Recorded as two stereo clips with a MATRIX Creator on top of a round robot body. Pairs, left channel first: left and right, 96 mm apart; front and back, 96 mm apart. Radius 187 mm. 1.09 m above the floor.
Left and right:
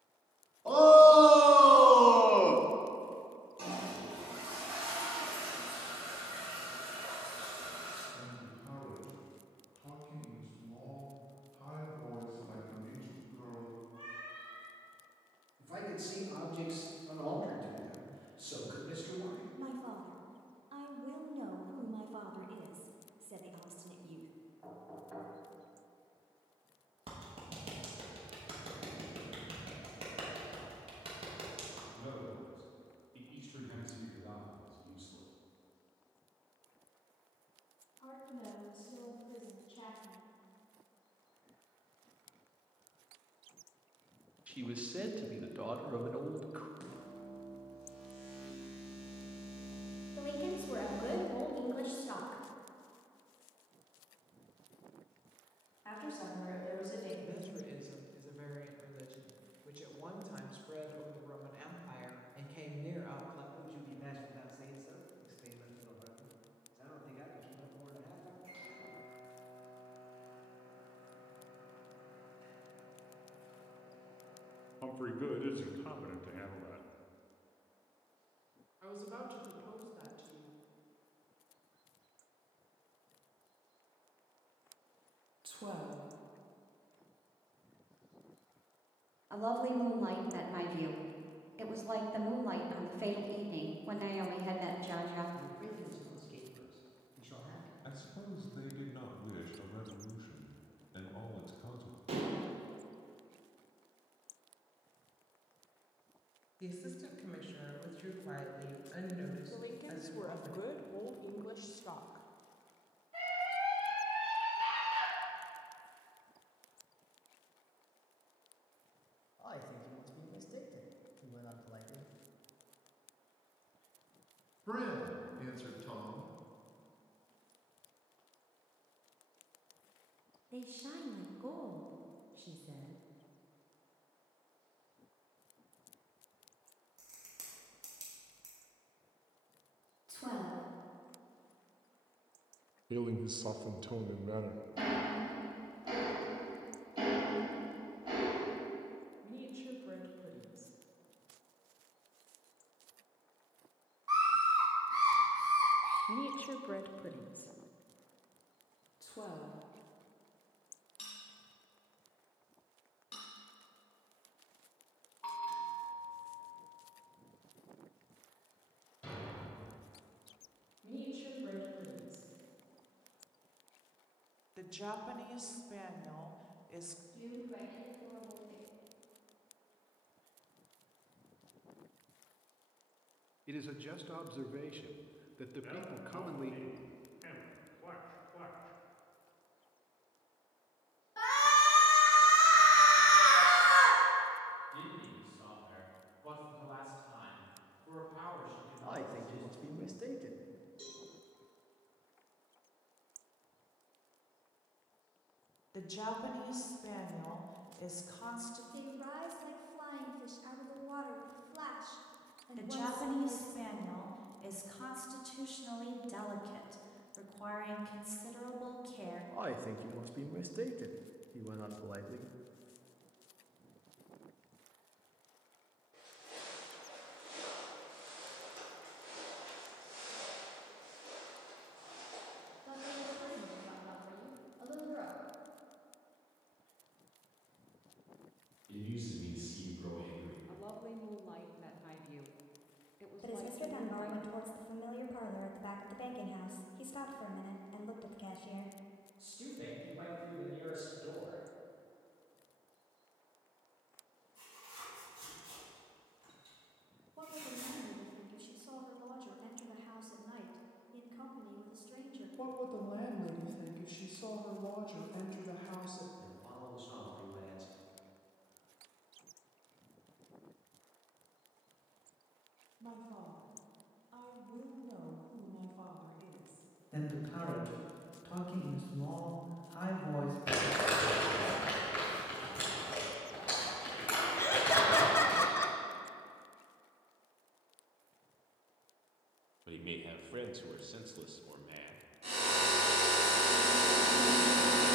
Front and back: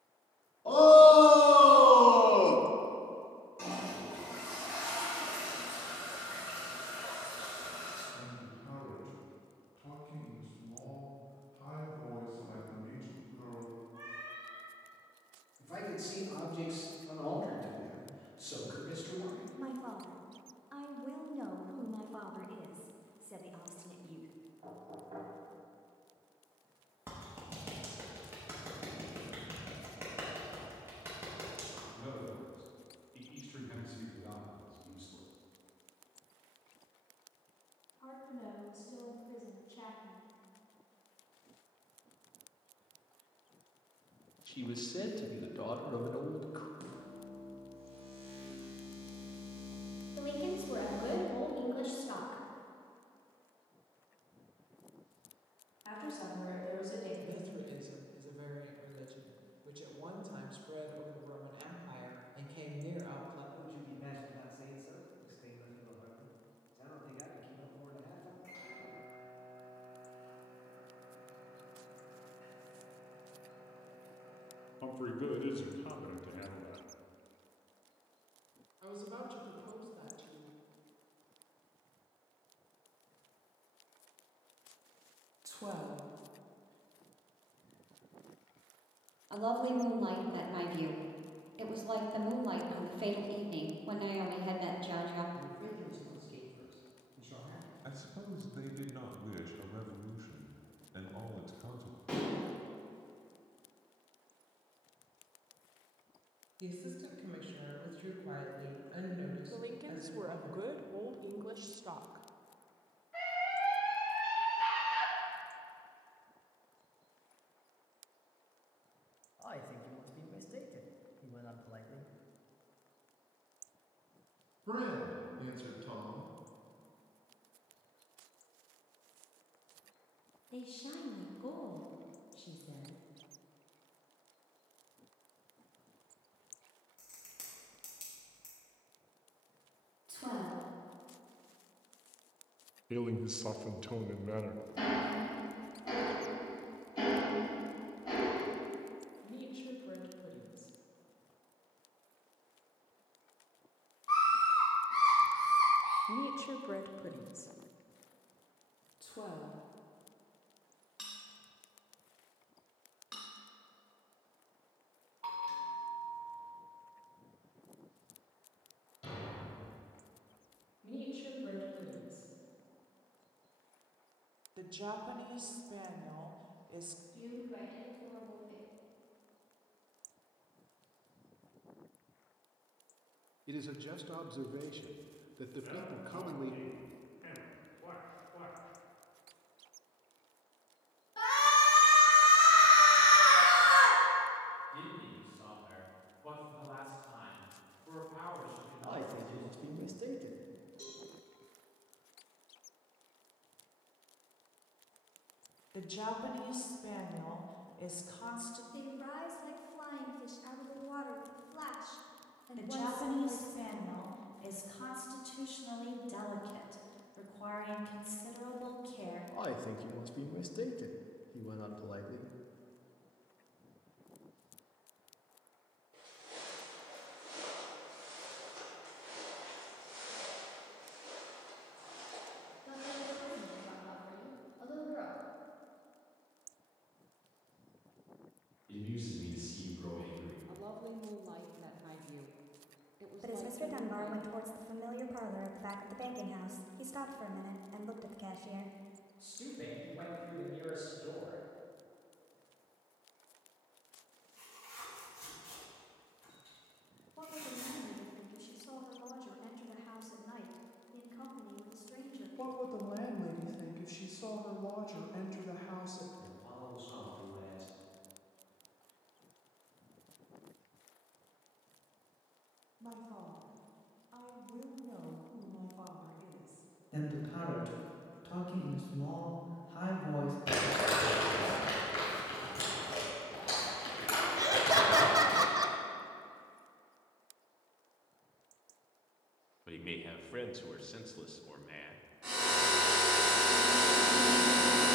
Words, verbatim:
See objects unaltered to them, so could Mister White. My father. I will know who my father is, said the obstinate youth. In other words, the Eastern Hemisphere God is useless. Hartnell is still in prison at Chatham. She was said to be the daughter of an old crew. The Lincolns were a good old English stock. After summer, there was a day. Mithraism is a variant religion, which at one time spread over the Roman Empire and came near our planet. Would you be mad without saying so? Exclaimed my little brother. I don't think I can keep up more than half. Humphrey Good isn't competent to handle that. I was about to propose that to you. Twelve. A lovely moonlight met my view. It was like the moonlight on the fatal evening when Naomi had met John Young. I suppose they did not wish a revolution and all its consequences. The assistant commissioner withdrew quietly, unnoticed. The Lincolns were of good old English stock. I think you must be mistaken, he went on politely. Bread, answered Tom. They shine like gold, she said. Twelve. Hailing his softened tone and manner. Nature bred puddings. Nature bred puddings. Twelve. The Japanese spaniel is viewed by deplorable fate. It is a just observation that the people commonly. What? What? Didn't you stop there? But for the last time, for a power she cannot. I think you must be mistaken. The Japanese spaniel is constantly. They rise like flying fish out of the water with a flash. The Japanese spaniel is constitutionally delicate, requiring considerable care. I think you must be mistaken, he went on politely. He stopped for a minute and looked at the cashier. Stooping, he went through the nearest door. What was the landlady think if she saw her lodger enter the house at night in company with a stranger? What would the landlady think if she saw her lodger enter the house at night? Follow softly, lads. My father. I will know who my father is. Then the parrot, talking in a small, high voice. But he may have friends who are senseless or mad.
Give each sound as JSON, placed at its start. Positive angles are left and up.
{"t": 0.7, "sound": "a shout", "azimuth_deg": -10, "distance_m": 1.8}
{"t": 3.6, "sound": "a toilet flushing", "azimuth_deg": -65, "distance_m": 2.0}
{"t": 8.1, "sound": "a man speaking", "azimuth_deg": 10, "distance_m": 2.5}
{"t": 13.9, "sound": "a cat meowing", "azimuth_deg": -120, "distance_m": 1.2}
{"t": 15.6, "sound": "a man speaking", "azimuth_deg": -60, "distance_m": 3.0}
{"t": 19.6, "sound": "a woman speaking", "azimuth_deg": -100, "distance_m": 0.8}
{"t": 24.6, "sound": "knocking", "azimuth_deg": -165, "distance_m": 2.5}
{"t": 27.1, "sound": "a clap", "azimuth_deg": -110, "distance_m": 1.0}
{"t": 31.9, "sound": "a man speaking", "azimuth_deg": -80, "distance_m": 2.5}
{"t": 38.0, "sound": "a woman speaking", "azimuth_deg": 45, "distance_m": 1.2}
{"t": 44.5, "sound": "a man speaking", "azimuth_deg": -15, "distance_m": 1.0}
{"t": 46.8, "sound": "a microwave", "azimuth_deg": -175, "distance_m": 1.6}
{"t": 50.2, "sound": "a woman speaking", "azimuth_deg": 20, "distance_m": 1.5}
{"t": 55.9, "sound": "a woman speaking", "azimuth_deg": 20, "distance_m": 2.5}
{"t": 57.2, "sound": "a woman speaking", "azimuth_deg": -165, "distance_m": 1.2}
{"t": 63.5, "sound": "a man speaking", "azimuth_deg": -10, "distance_m": 2.0}
{"t": 68.4, "sound": "a microwave", "azimuth_deg": -65, "distance_m": 1.8}
{"t": 74.8, "sound": "a man speaking", "azimuth_deg": 15, "distance_m": 0.7}
{"t": 78.8, "sound": "a woman speaking", "azimuth_deg": -160, "distance_m": 1.4}
{"t": 85.4, "sound": "a woman speaking", "azimuth_deg": -125, "distance_m": 0.8}
{"t": 89.3, "sound": "a woman speaking", "azimuth_deg": -155, "distance_m": 0.9}
{"t": 95.3, "sound": "a man speaking", "azimuth_deg": -170, "distance_m": 2.5}
{"t": 97.8, "sound": "a man speaking", "azimuth_deg": 135, "distance_m": 0.7}
{"t": 102.1, "sound": "dishes clattering", "azimuth_deg": -80, "distance_m": 0.6}
{"t": 106.6, "sound": "a woman speaking", "azimuth_deg": 180, "distance_m": 1.4}
{"t": 109.5, "sound": "a woman speaking", "azimuth_deg": 135, "distance_m": 0.6}
{"t": 113.1, "sound": "a scream", "azimuth_deg": -80, "distance_m": 2.0}
{"t": 119.4, "sound": "a man speaking", "azimuth_deg": 65, "distance_m": 0.9}
{"t": 124.7, "sound": "a man speaking", "azimuth_deg": 175, "distance_m": 1.6}
{"t": 130.5, "sound": "a woman speaking", "azimuth_deg": -20, "distance_m": 0.5}
{"t": 137.0, "sound": "a crack", "azimuth_deg": -40, "distance_m": 1.2}
{"t": 140.1, "sound": "a woman speaking", "azimuth_deg": -140, "distance_m": 1.3}
{"t": 142.9, "sound": "a man speaking", "azimuth_deg": -100, "distance_m": 0.6}
{"t": 144.8, "sound": "ticking", "azimuth_deg": -50, "distance_m": 1.2}
{"t": 149.2, "sound": "a woman speaking", "azimuth_deg": -25, "distance_m": 1.3}
{"t": 154.1, "sound": "a scream", "azimuth_deg": -40, "distance_m": 0.9}
{"t": 156.1, "sound": "a woman speaking", "azimuth_deg": 30, "distance_m": 0.7}
{"t": 159.0, "sound": "a woman speaking", "azimuth_deg": 35, "distance_m": 0.6}
{"t": 161.0, "sound": "a bell", "azimuth_deg": 85, "distance_m": 0.5}
{"t": 165.2, "sound": "a bell", "azimuth_deg": 160, "distance_m": 0.6}
{"t": 169.0, "sound": "a thud", "azimuth_deg": 15, "distance_m": 2.5}
{"t": 170.8, "sound": "a woman speaking", "azimuth_deg": -30, "distance_m": 2.5}
{"t": 174.6, "sound": "a woman speaking", "azimuth_deg": -175, "distance_m": 0.8}
{"t": 177.1, "sound": "a woman speaking", "azimuth_deg": -10, "distance_m": 1.9}
{"t": 183.5, "sound": "a man speaking", "azimuth_deg": -160, "distance_m": 0.6}
{"t": 185.6, "sound": "a man speaking", "azimuth_deg": 10, "distance_m": 1.6}
{"t": 191.2, "sound": "a shout", "azimuth_deg": 30, "distance_m": 1.9}
{"t": 194.7, "sound": "a man speaking", "azimuth_deg": -70, "distance_m": 3.0}
{"t": 198.8, "sound": "a man speaking", "azimuth_deg": -175, "distance_m": 0.6}
{"t": 200.8, "sound": "a cowbell", "azimuth_deg": -120, "distance_m": 2.5}
{"t": 205.7, "sound": "a woman speaking", "azimuth_deg": 35, "distance_m": 0.8}
{"t": 208.7, "sound": "a woman speaking", "azimuth_deg": -45, "distance_m": 1.0}
{"t": 212.6, "sound": "a woman speaking", "azimuth_deg": 5, "distance_m": 0.8}
{"t": 219.3, "sound": "a man speaking", "azimuth_deg": -20, "distance_m": 0.6}
{"t": 225.9, "sound": "footsteps", "azimuth_deg": -145, "distance_m": 1.6}
{"t": 232.7, "sound": "a woman speaking", "azimuth_deg": -45, "distance_m": 0.8}
{"t": 238.7, "sound": "a man speaking", "azimuth_deg": -70, "distance_m": 2.5}
{"t": 240.5, "sound": "a woman speaking", "azimuth_deg": 155, "distance_m": 0.6}
{"t": 243.2, "sound": "a woman speaking", "azimuth_deg": 125, "distance_m": 0.5}
{"t": 249.2, "sound": "a man speaking", "azimuth_deg": -75, "distance_m": 1.7}
{"t": 254.4, "sound": "tearing paper", "azimuth_deg": -55, "distance_m": 3.0}
{"t": 257.2, "sound": "a woman speaking", "azimuth_deg": -55, "distance_m": 1.0}
{"t": 262.4, "sound": "a woman speaking", "azimuth_deg": 55, "distance_m": 0.8}
{"t": 266.2, "sound": "a man speaking", "azimuth_deg": -5, "distance_m": 2.5}
{"t": 272.8, "sound": "a woman speaking", "azimuth_deg": -120, "distance_m": 0.8}
{"t": 276.9, "sound": "a man speaking", "azimuth_deg": 20, "distance_m": 1.8}
{"t": 280.5, "sound": "crumpling", "azimuth_deg": 20, "distance_m": 2.5}
{"t": 284.4, "sound": "laughter", "azimuth_deg": 145, "distance_m": 0.8}
{"t": 289.7, "sound": "a man speaking", "azimuth_deg": -80, "distance_m": 0.6}
{"t": 292.2, "sound": "a drill", "azimuth_deg": -100, "distance_m": 1.5}